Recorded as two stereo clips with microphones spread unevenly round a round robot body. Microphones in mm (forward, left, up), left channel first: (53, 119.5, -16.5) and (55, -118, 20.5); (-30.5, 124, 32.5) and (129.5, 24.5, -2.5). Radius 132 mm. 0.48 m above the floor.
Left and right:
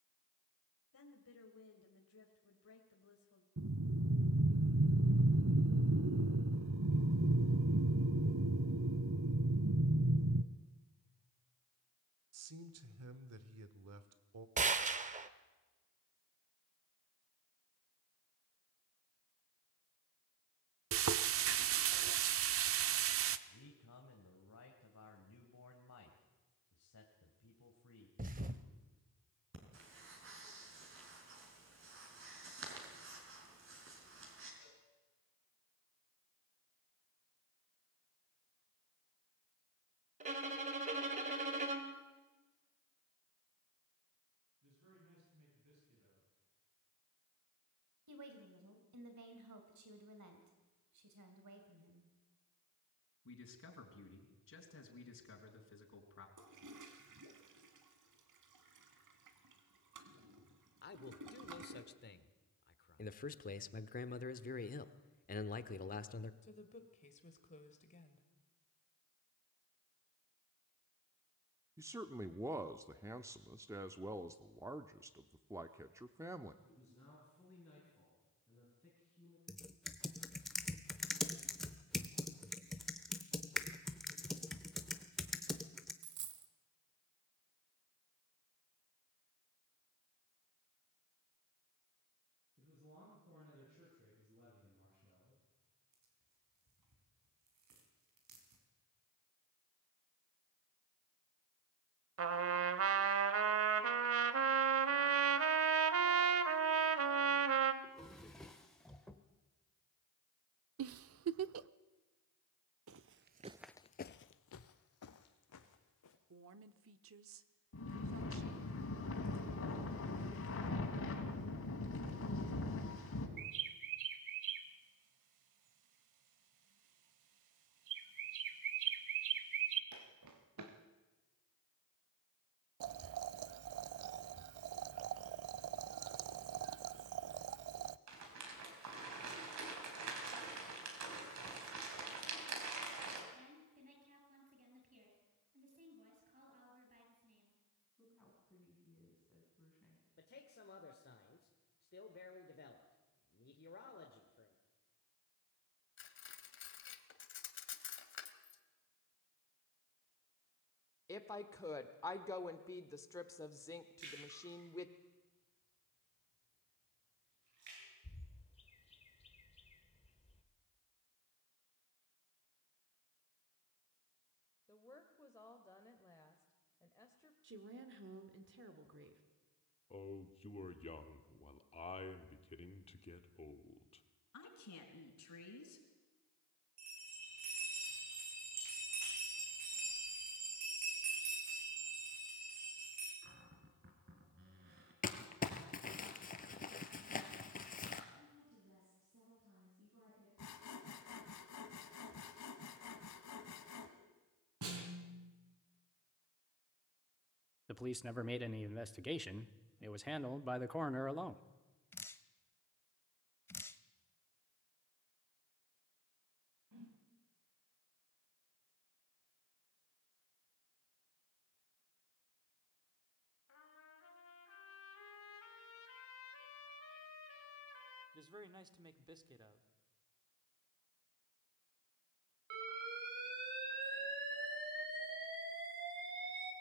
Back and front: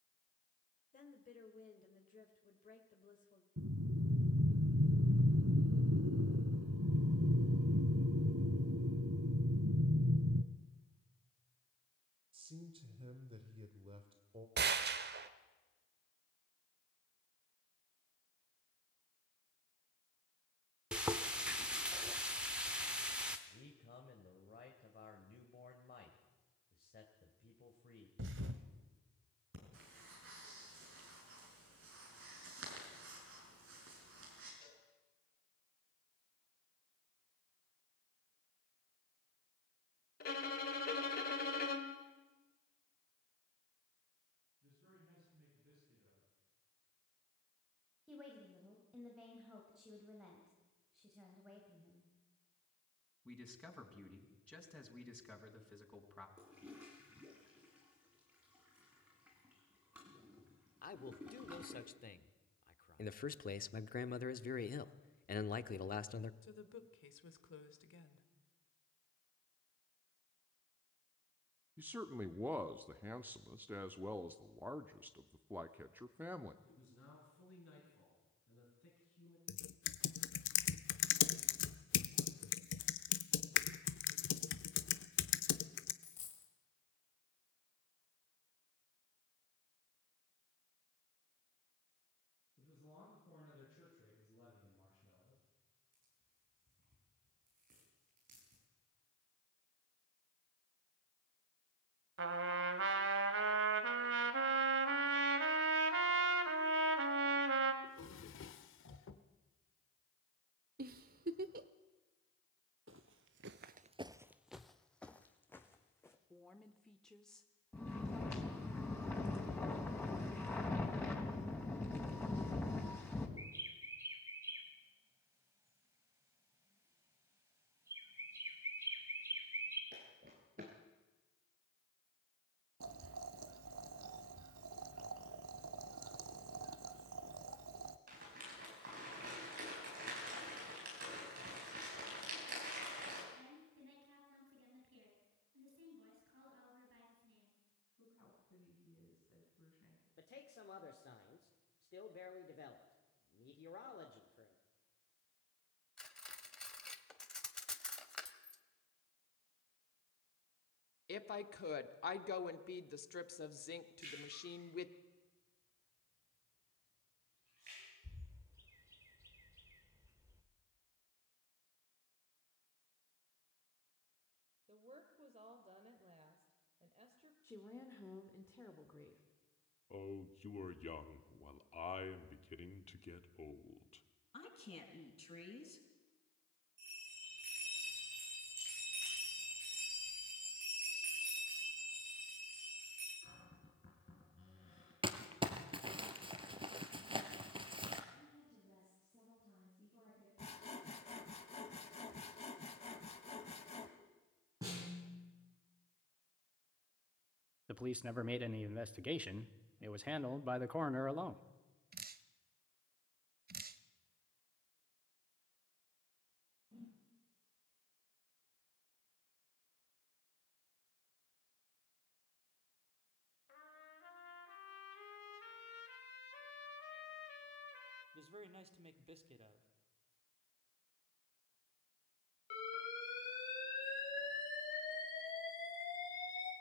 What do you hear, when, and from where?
0.9 s a woman speaking: 100° left, 2 m
3.6 s breathing: 65° right, 1.0 m
12.3 s a man speaking: 85° right, 1.4 m
14.6 s a gunshot: 30° right, 1.1 m
20.9 s frying: 105° right, 0.8 m
23.5 s a man speaking: 110° left, 2 m
28.2 s a thud: 30° right, 1.3 m
29.5 s breathing: 55° right, 4.5 m
34.6 s a cowbell: 105° left, 6 m
40.2 s a violin: 155° right, 1.5 m
44.6 s a man speaking: 80° right, 10 m
48.1 s a woman speaking: 115° right, 2.5 m
53.2 s a man speaking: 65° left, 3.5 m
56.4 s a toilet flushing: 115° right, 2 m
60.8 s a man speaking: 110° left, 1.2 m
63.0 s a man speaking: 115° left, 0.9 m
66.4 s a woman speaking: 150° left, 1.8 m
71.8 s a man speaking: 5° right, 0.7 m
76.6 s a man speaking: 170° left, 6 m
79.5 s typing on a keyboard: 175° left, 0.6 m
86.0 s a dropped coin: 145° right, 1.1 m
92.6 s a man speaking: 150° right, 6.5 m
95.9 s tearing paper: 85° right, 4.5 m
102.2 s a trumpet: 60° right, 1.2 m
107.8 s a drawer: 175° left, 1.0 m
110.8 s a giggle: 65° right, 0.6 m
112.9 s footsteps: 80° right, 1.0 m; by 116.2 s 75° left, 3 m
116.3 s a woman speaking: 115° right, 1.0 m
117.7 s snoring: 70° left, 3.5 m
123.4 s a bird: 110° right, 1.0 m
129.9 s footsteps: 95° right, 2.5 m
132.8 s boiling: 70° right, 0.6 m
138.1 s a rattle: 80° right, 4 m
143.3 s a woman speaking: 35° right, 9.5 m
148.0 s a woman speaking: 175° left, 5 m
150.2 s a man speaking: 120° left, 1.4 m
156.0 s cutlery clinking: 60° left, 1.7 m
161.1 s a woman speaking: 150° left, 1.1 m
164.0 s a splash: 95° right, 9.5 m
168.0 s a bird: 35° left, 1.5 m
174.7 s a woman speaking: 15° left, 1.7 m
177.4 s a woman speaking: 125° right, 1.6 m
179.9 s a man speaking: 105° left, 1.3 m
184.3 s a woman speaking: 90° left, 4.5 m
186.8 s a bell: 85° right, 6.5 m
193.2 s a cupboard door: 145° right, 3 m
195.0 s crumpling: 35° left, 2.0 m
198.1 s a woman speaking: 135° right, 7.5 m
200.4 s sawing: 90° left, 1.9 m
204.6 s a snare drum: 110° right, 4.5 m
207.7 s a man speaking: 20° left, 0.7 m
211.9 s dripping: 10° left, 0.8 m
216.7 s a whoosh: 100° right, 2.5 m
223.5 s a trumpet: 120° left, 3 m
228.1 s a man speaking: 15° right, 1.3 m
232.5 s an alarm: 145° right, 3 m